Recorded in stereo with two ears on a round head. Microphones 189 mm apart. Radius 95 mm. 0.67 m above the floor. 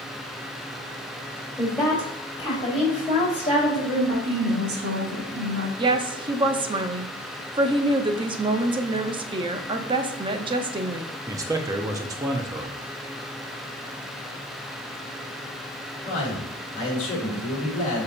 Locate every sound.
1.6 s a woman speaking: 10° left (ahead or behind), 2 m; by 4.2 s 45° left (ahead or behind), 3 m
4.2 s a woman speaking: 50° right (ahead or behind), 1.6 m
5.8 s a woman speaking: 25° right (ahead or behind), 0.7 m
11.3 s a man speaking: 15° right (ahead or behind), 0.7 m
16.1 s a man speaking: 40° left (ahead or behind), 3 m